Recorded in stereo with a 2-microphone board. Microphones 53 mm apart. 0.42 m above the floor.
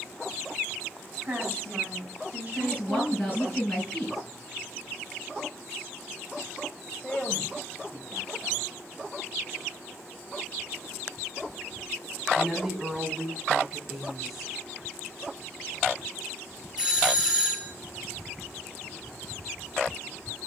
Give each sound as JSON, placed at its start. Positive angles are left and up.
{"t": 1.2, "sound": "a woman speaking", "side_deg": -35, "distance_m": 3.5}
{"t": 2.6, "sound": "a woman speaking", "side_deg": 10, "distance_m": 5.5}
{"t": 7.0, "sound": "a man speaking", "side_deg": 20, "distance_m": 1.8}
{"t": 12.3, "sound": "a woman speaking", "side_deg": -5, "distance_m": 2.5}
{"t": 16.8, "sound": "a doorbell", "side_deg": -10, "distance_m": 1.6}